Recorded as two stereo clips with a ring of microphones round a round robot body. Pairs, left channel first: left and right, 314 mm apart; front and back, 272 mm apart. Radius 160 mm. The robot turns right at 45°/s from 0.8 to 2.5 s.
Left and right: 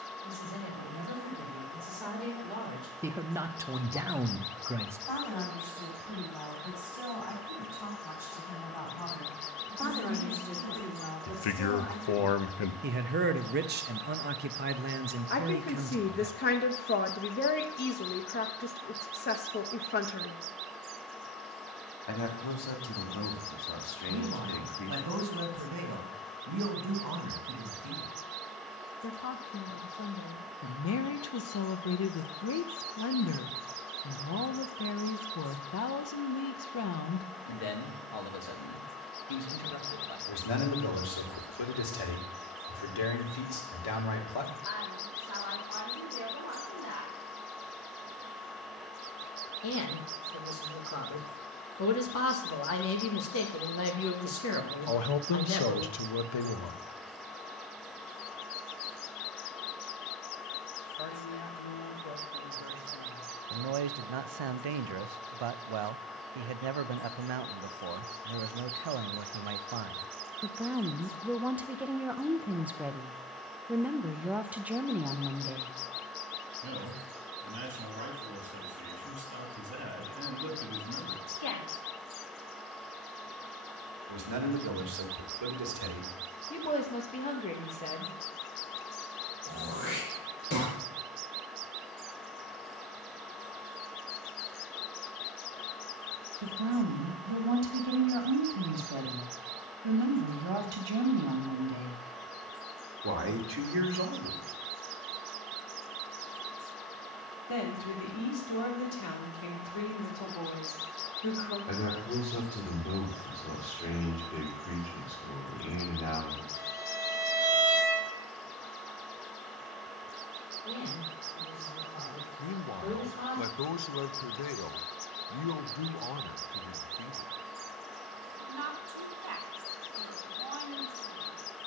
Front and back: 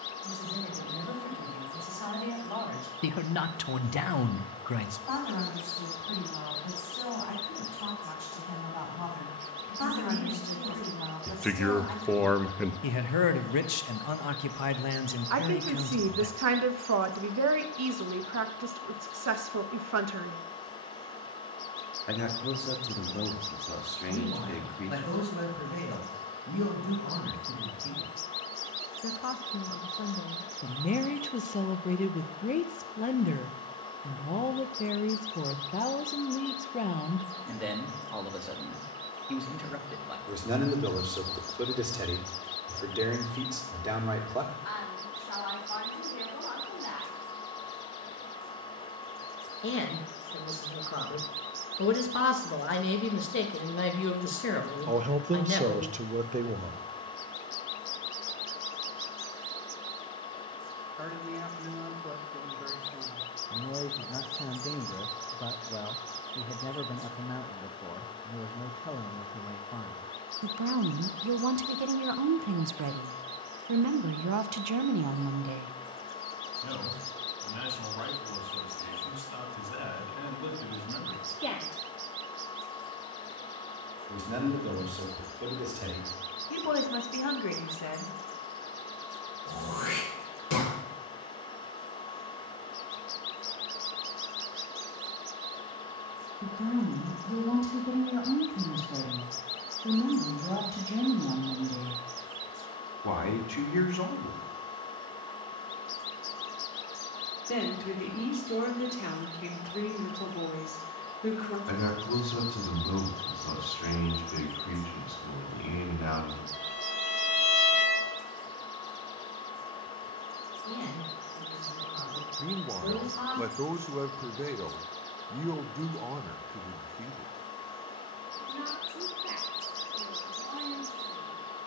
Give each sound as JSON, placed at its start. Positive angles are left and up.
{"t": 0.2, "sound": "a woman speaking", "azimuth_deg": -60, "distance_m": 3.5}
{"t": 3.0, "sound": "a man speaking", "azimuth_deg": -10, "distance_m": 0.7}
{"t": 5.1, "sound": "a woman speaking", "azimuth_deg": 10, "distance_m": 6.0}
{"t": 9.8, "sound": "a woman speaking", "azimuth_deg": 5, "distance_m": 2.5}
{"t": 11.3, "sound": "a man speaking", "azimuth_deg": 85, "distance_m": 0.8}
{"t": 12.8, "sound": "a man speaking", "azimuth_deg": -30, "distance_m": 0.6}
{"t": 15.3, "sound": "a woman speaking", "azimuth_deg": 150, "distance_m": 1.0}
{"t": 22.1, "sound": "a man speaking", "azimuth_deg": 55, "distance_m": 1.7}
{"t": 24.1, "sound": "a man speaking", "azimuth_deg": -55, "distance_m": 1.8}
{"t": 29.0, "sound": "a woman speaking", "azimuth_deg": 40, "distance_m": 0.7}
{"t": 30.6, "sound": "a woman speaking", "azimuth_deg": 60, "distance_m": 0.8}
{"t": 37.5, "sound": "a man speaking", "azimuth_deg": 95, "distance_m": 1.9}
{"t": 40.3, "sound": "a man speaking", "azimuth_deg": 105, "distance_m": 2.0}
{"t": 44.6, "sound": "a woman speaking", "azimuth_deg": 40, "distance_m": 3.0}
{"t": 49.6, "sound": "a woman speaking", "azimuth_deg": 45, "distance_m": 1.5}
{"t": 54.9, "sound": "a man speaking", "azimuth_deg": 115, "distance_m": 0.9}
{"t": 61.0, "sound": "a man speaking", "azimuth_deg": 95, "distance_m": 1.8}
{"t": 63.5, "sound": "a man speaking", "azimuth_deg": -80, "distance_m": 0.5}
{"t": 70.4, "sound": "a woman speaking", "azimuth_deg": -175, "distance_m": 0.5}
{"t": 76.6, "sound": "a man speaking", "azimuth_deg": -25, "distance_m": 2.5}
{"t": 81.3, "sound": "a woman speaking", "azimuth_deg": 70, "distance_m": 2.0}
{"t": 84.1, "sound": "a man speaking", "azimuth_deg": -115, "distance_m": 1.7}
{"t": 86.5, "sound": "a woman speaking", "azimuth_deg": 20, "distance_m": 1.6}
{"t": 89.5, "sound": "throat clearing", "azimuth_deg": 35, "distance_m": 4.5}
{"t": 96.4, "sound": "a woman speaking", "azimuth_deg": -80, "distance_m": 1.6}
{"t": 103.0, "sound": "a man speaking", "azimuth_deg": -35, "distance_m": 1.6}
{"t": 107.5, "sound": "a woman speaking", "azimuth_deg": 55, "distance_m": 3.0}
{"t": 111.7, "sound": "a man speaking", "azimuth_deg": 20, "distance_m": 2.5}
{"t": 116.5, "sound": "a violin", "azimuth_deg": 10, "distance_m": 3.0}
{"t": 120.7, "sound": "a woman speaking", "azimuth_deg": 20, "distance_m": 3.0}
{"t": 122.4, "sound": "a man speaking", "azimuth_deg": 100, "distance_m": 0.7}
{"t": 128.4, "sound": "a woman speaking", "azimuth_deg": -120, "distance_m": 1.8}